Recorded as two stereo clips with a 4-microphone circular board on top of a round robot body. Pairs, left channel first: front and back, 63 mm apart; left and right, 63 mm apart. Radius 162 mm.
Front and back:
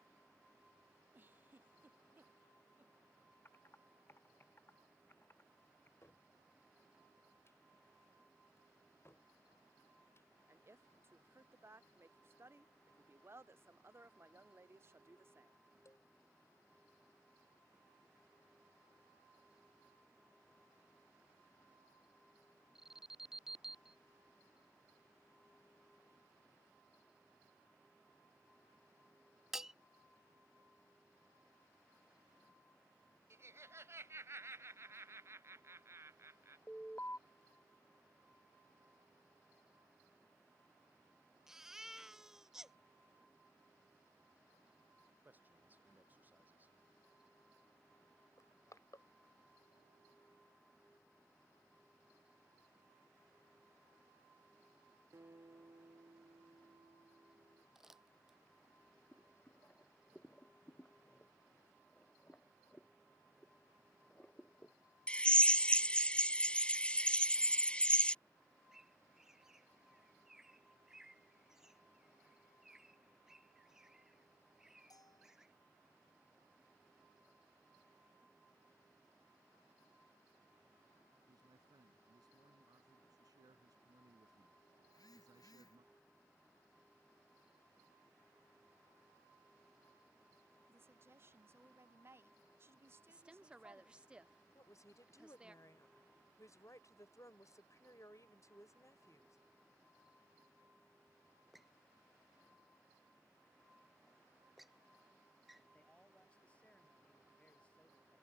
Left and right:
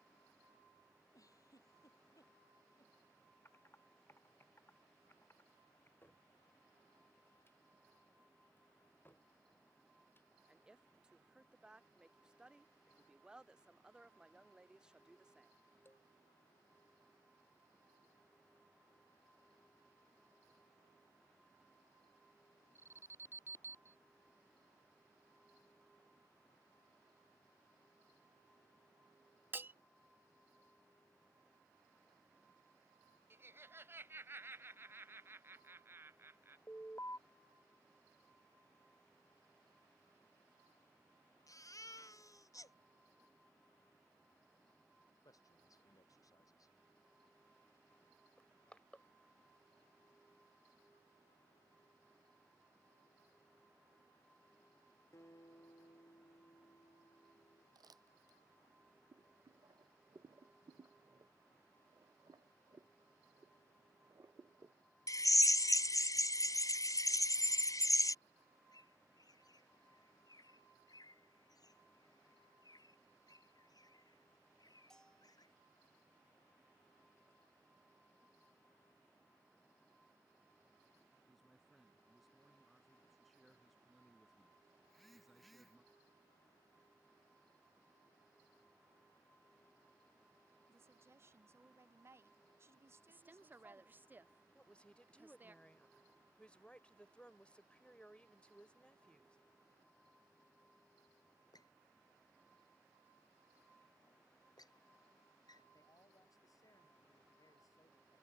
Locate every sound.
1.1 s a giggle: 120° left
3.5 s typing on a keyboard: 45° left
6.0 s a cupboard door: 40° left
10.5 s a woman speaking: 160° right
15.8 s dishes clattering: 40° left
22.8 s an alarm: 105° right
29.5 s a bell: 105° right
33.3 s laughter: 140° right
36.7 s an alarm: 50° left
41.5 s a baby crying: 95° left
45.2 s a man speaking: 120° left
48.4 s crushing: 20° left
55.1 s a guitar: 135° left
57.8 s crumpling: 95° right
59.1 s boiling: 65° right
65.1 s a drill: 70° left
68.7 s a bird: 95° left
74.9 s a bell: 10° left
81.3 s a man speaking: straight behind
84.8 s a phone buzzing: 5° left
90.7 s a woman speaking: 135° right
93.1 s a woman speaking: 120° right
94.5 s a woman speaking: 20° left
101.5 s a squeak: 90° left
105.7 s a man speaking: 70° left